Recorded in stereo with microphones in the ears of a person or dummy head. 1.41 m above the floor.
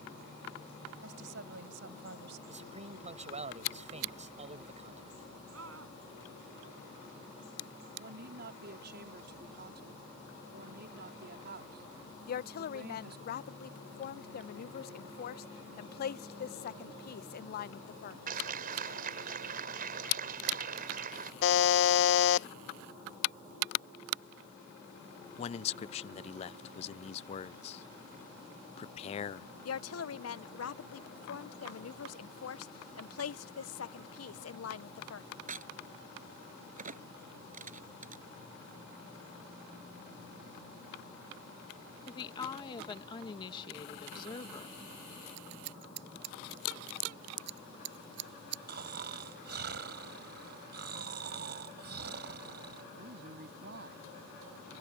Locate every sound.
1.0 s a woman speaking: 65° right (ahead or behind)
2.5 s a man speaking: 35° right (ahead or behind)
5.5 s a scream: 80° right
8.0 s a woman speaking: 55° right (ahead or behind)
12.3 s a woman speaking: 50° left (ahead or behind)
18.3 s a clap: 45° right (ahead or behind)
21.4 s a buzzer: 70° left (ahead or behind)
25.4 s a man speaking: 35° left (ahead or behind)
29.6 s a woman speaking: 75° left (ahead or behind)
35.5 s a crack: 40° right (ahead or behind)
42.1 s a woman speaking: 30° left (ahead or behind)
45.4 s scissors: 60° right (ahead or behind)
48.7 s snoring: 55° right (ahead or behind)
52.9 s a man speaking: 55° right (ahead or behind)